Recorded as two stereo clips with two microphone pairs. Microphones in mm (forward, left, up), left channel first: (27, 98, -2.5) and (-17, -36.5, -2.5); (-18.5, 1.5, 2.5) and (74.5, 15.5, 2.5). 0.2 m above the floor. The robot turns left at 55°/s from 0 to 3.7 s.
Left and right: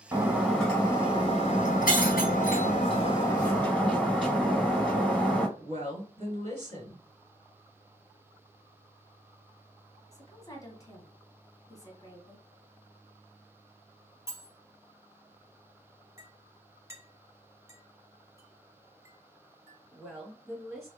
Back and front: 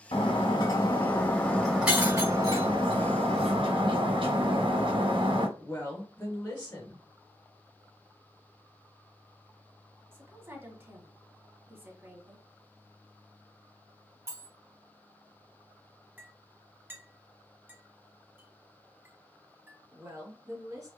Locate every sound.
0.1 s breaking glass: 175° right, 1.9 m; by 5.5 s 10° right, 1.9 m
5.6 s a woman speaking: 120° right, 1.7 m
10.1 s a woman speaking: 40° left, 1.4 m
14.3 s cutlery clinking: 45° right, 1.2 m
16.2 s a clink: 50° right, 1.1 m
19.9 s a woman speaking: 20° right, 1.8 m